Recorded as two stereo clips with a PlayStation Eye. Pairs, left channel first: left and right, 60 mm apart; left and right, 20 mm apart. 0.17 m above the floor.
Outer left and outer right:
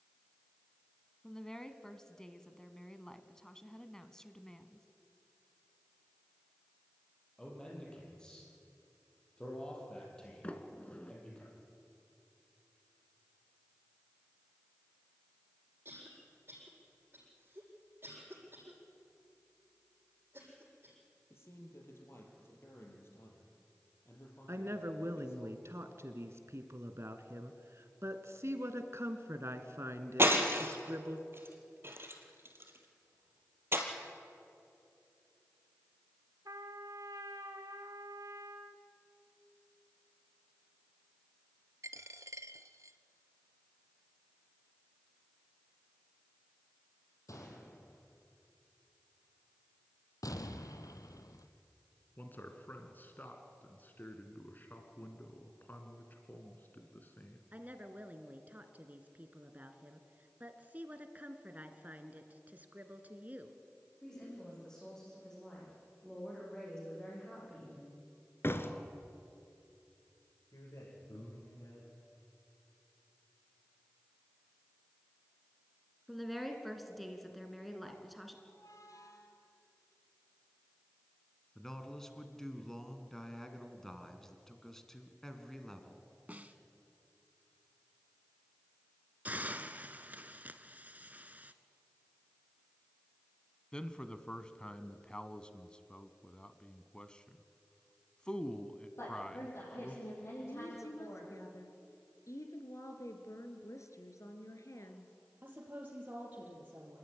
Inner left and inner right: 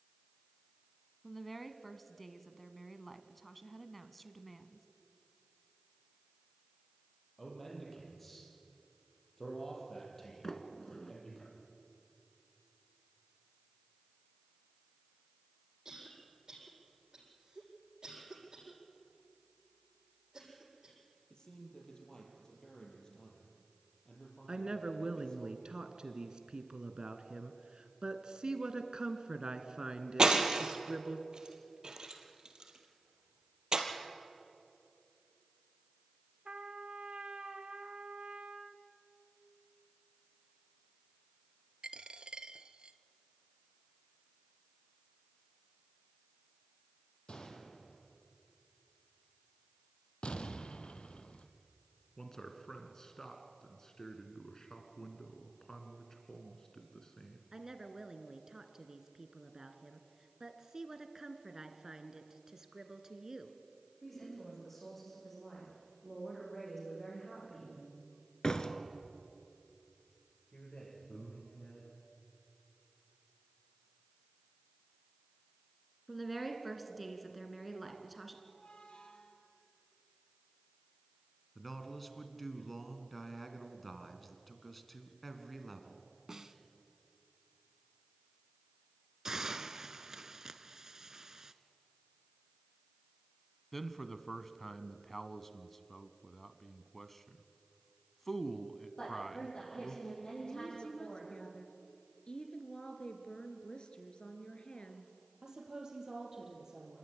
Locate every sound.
1.2 s a woman speaking: 10° left (ahead or behind), 1.2 m
7.4 s a man speaking: 15° left (ahead or behind), 6.5 m
10.4 s a sliding door: 20° left (ahead or behind), 1.8 m
15.8 s a cough: 40° right (ahead or behind), 7.5 m
21.3 s a man speaking: 45° left (ahead or behind), 5 m
24.5 s a woman speaking: 50° right (ahead or behind), 1.6 m
30.2 s breaking glass: 40° right (ahead or behind), 2.5 m
36.5 s a trumpet: 75° right (ahead or behind), 2 m
41.8 s a dropped coin: 60° right (ahead or behind), 0.9 m
47.3 s a gunshot: 65° left (ahead or behind), 3 m
50.2 s an explosion: 80° left, 1.3 m
52.2 s a man speaking: 35° left (ahead or behind), 1.9 m
57.5 s a woman speaking: 25° right (ahead or behind), 1.9 m
64.0 s a woman speaking: 10° left (ahead or behind), 10 m
68.4 s a door slam: 45° left (ahead or behind), 1.5 m
70.5 s a man speaking: 70° left (ahead or behind), 8.5 m
76.1 s a woman speaking: centre (ahead or behind), 2.5 m
78.5 s a squeak: 70° left (ahead or behind), 1.9 m
81.5 s a man speaking: 10° left (ahead or behind), 2 m
86.3 s a snare drum: 25° right (ahead or behind), 1.1 m
89.2 s a hiss: 30° right (ahead or behind), 0.9 m
93.7 s a man speaking: 15° left (ahead or behind), 1.0 m
99.0 s a woman speaking: 50° left (ahead or behind), 8 m
100.4 s a woman speaking: 60° left (ahead or behind), 2.5 m
105.4 s a woman speaking: 30° right (ahead or behind), 4 m